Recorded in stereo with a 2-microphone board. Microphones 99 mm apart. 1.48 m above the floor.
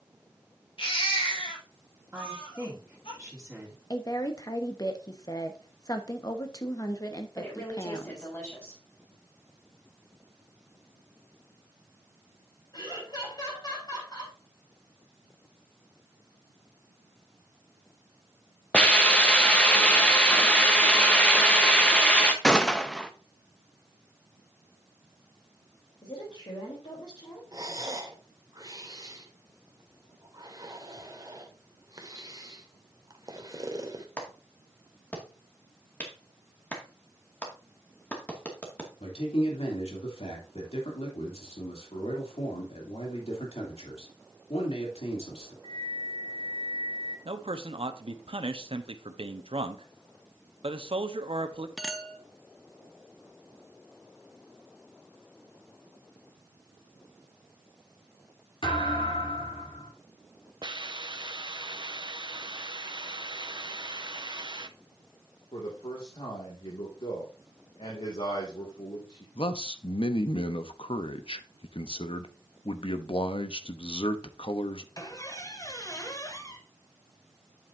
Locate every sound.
0.8 s a baby crying: 60° left (ahead or behind), 4 m
2.1 s a woman speaking: 5° right (ahead or behind), 2.5 m
3.9 s a woman speaking: 40° left (ahead or behind), 1.2 m
7.3 s a woman speaking: 30° left (ahead or behind), 4 m
12.7 s laughter: 45° left (ahead or behind), 4 m
18.7 s a hiss: 10° left (ahead or behind), 1.0 m
22.4 s a gunshot: 5° left (ahead or behind), 0.7 m
26.0 s a woman speaking: 65° left (ahead or behind), 3 m
27.5 s breathing: 40° right (ahead or behind), 1.4 m
34.2 s a clap: 15° left (ahead or behind), 2 m
39.0 s a man speaking: 85° left, 3 m
45.6 s a flute: 50° right (ahead or behind), 1.2 m
47.2 s a man speaking: 65° right (ahead or behind), 0.9 m
51.8 s a clink: 5° right (ahead or behind), 0.9 m
58.6 s a thud: 60° left (ahead or behind), 4.5 m
60.6 s a hiss: 50° right (ahead or behind), 0.5 m
65.5 s a man speaking: 65° left (ahead or behind), 2 m
69.3 s a man speaking: 65° left (ahead or behind), 0.8 m
75.0 s a squeak: 35° left (ahead or behind), 1.5 m